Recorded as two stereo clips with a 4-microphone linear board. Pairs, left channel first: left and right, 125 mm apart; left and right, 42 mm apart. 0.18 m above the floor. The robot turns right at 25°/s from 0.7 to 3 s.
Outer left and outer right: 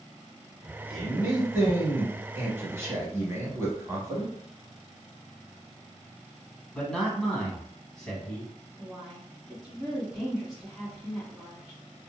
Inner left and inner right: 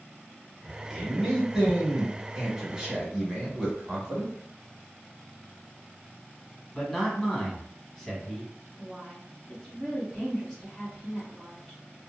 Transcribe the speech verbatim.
Anything, answered the Shaggy Man with confidence. But not mine, said he. Why, it's really dangerous to have him at large.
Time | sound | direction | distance
0.9 | a man speaking | 5° right (ahead or behind) | 1.0 m
6.8 | a man speaking | 5° left (ahead or behind) | 1.2 m
8.8 | a woman speaking | 5° right (ahead or behind) | 1.9 m